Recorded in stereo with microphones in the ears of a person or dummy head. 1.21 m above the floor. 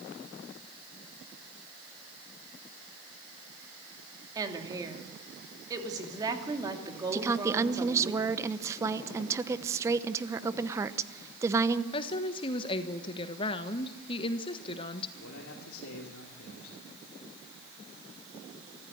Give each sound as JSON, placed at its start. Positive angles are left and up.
{"t": 4.3, "sound": "a woman speaking", "side_deg": -20, "distance_m": 2.5}
{"t": 7.1, "sound": "a woman speaking", "side_deg": -15, "distance_m": 1.0}
{"t": 11.9, "sound": "a woman speaking", "side_deg": 30, "distance_m": 1.1}
{"t": 15.2, "sound": "a man speaking", "side_deg": 80, "distance_m": 3.0}